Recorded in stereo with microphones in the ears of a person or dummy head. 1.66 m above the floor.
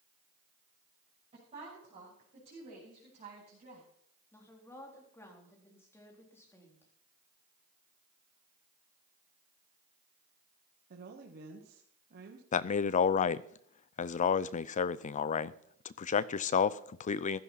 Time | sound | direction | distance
1.3 | a woman speaking | 40° right (ahead or behind) | 7.5 m
4.3 | a woman speaking | 10° left (ahead or behind) | 3.5 m
10.9 | a woman speaking | 55° right (ahead or behind) | 1.9 m
12.5 | a man speaking | 35° left (ahead or behind) | 0.5 m